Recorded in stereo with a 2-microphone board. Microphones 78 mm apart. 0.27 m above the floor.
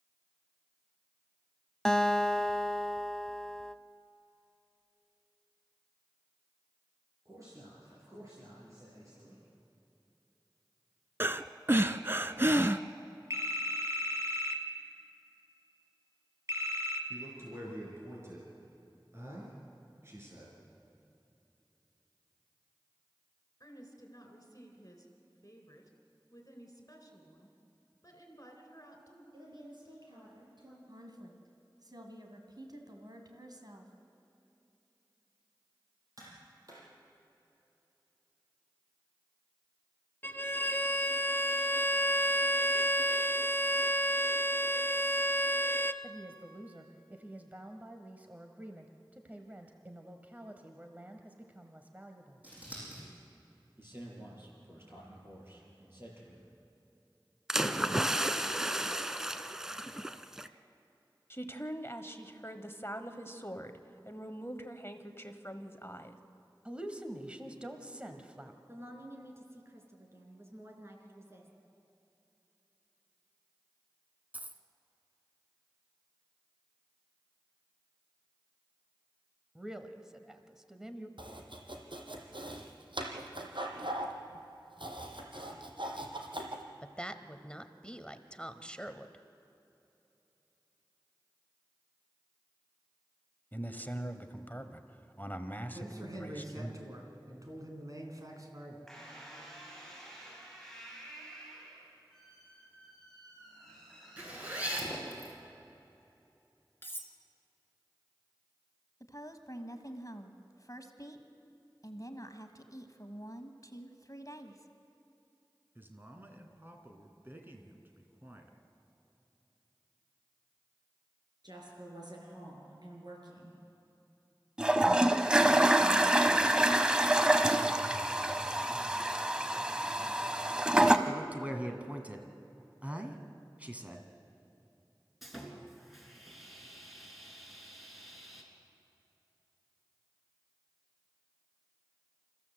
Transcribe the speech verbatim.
He looked to where he had pointed. "I?" she said. Ernest did not receive his favorite with any special warmth, but invited her out to... It would be a mistake, however, to have conflict. Sylvia repeated the word to herself. But he is the loser if he is bound by lease or agreement to pay rent in the locality where land has become less valuable. He sent at once for his talking horse and said to her, She turned as she heard the sound of his sword and removed her handkerchief from his eyes. Hallucinations don't scent flowers. The longing in me to see Crystal again was more than I could resist. Really, said Atlas. To them, you're... But that would not be like Tom Sherwood. In the center of the compartment, on a massive gray screen. And told him the main facts of our... Suppose bring nothing home, first beat, and then not have to eat for one, two, three days. His mama and papa were begging him to be quiet. Jasper was at home and working. He looked to where he had pointed. I? She said.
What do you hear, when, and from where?
1.9 s a guitar: 10° left (ahead or behind), 0.6 m
7.2 s a man speaking: 40° right (ahead or behind), 5.5 m
11.2 s breathing: 25° right (ahead or behind), 0.6 m
13.3 s a phone ringing: 35° right (ahead or behind), 1.7 m
17.1 s a man speaking: 30° right (ahead or behind), 5 m
23.6 s a woman speaking: 40° left (ahead or behind), 3 m
29.3 s a woman speaking: 65° right (ahead or behind), 6 m
30.9 s a woman speaking: 55° right (ahead or behind), 2.5 m
36.2 s tapping: 45° right (ahead or behind), 5.5 m
40.2 s a violin: 25° left (ahead or behind), 0.8 m
46.0 s a woman speaking: 20° right (ahead or behind), 1.2 m
52.4 s scissors: 20° right (ahead or behind), 9.5 m
53.8 s a man speaking: 25° right (ahead or behind), 7 m
57.5 s a splash: 5° right (ahead or behind), 0.7 m
61.3 s a woman speaking: 30° left (ahead or behind), 1.0 m
66.7 s a woman speaking: 10° right (ahead or behind), 1.6 m
68.7 s a woman speaking: 30° right (ahead or behind), 3.5 m
74.3 s a dropped coin: 20° right (ahead or behind), 1.0 m
79.5 s a woman speaking: 5° right (ahead or behind), 1.3 m
81.2 s chopping: 80° right, 2.5 m
86.8 s a woman speaking: 15° left (ahead or behind), 0.9 m
93.5 s a man speaking: 25° left (ahead or behind), 1.2 m
95.7 s a man speaking: 45° right (ahead or behind), 3.5 m
98.9 s a squeak: centre (ahead or behind), 7 m
104.2 s a zipper: 20° right (ahead or behind), 4 m
106.8 s cutlery clinking: 30° left (ahead or behind), 1.8 m
109.0 s a woman speaking: 45° left (ahead or behind), 1.5 m
115.8 s a man speaking: 25° right (ahead or behind), 2.5 m
121.4 s a woman speaking: 60° right (ahead or behind), 5.5 m
124.6 s a toilet flushing: 10° right (ahead or behind), 0.9 m
131.1 s a man speaking: 20° right (ahead or behind), 1.9 m
135.2 s sawing: centre (ahead or behind), 3.5 m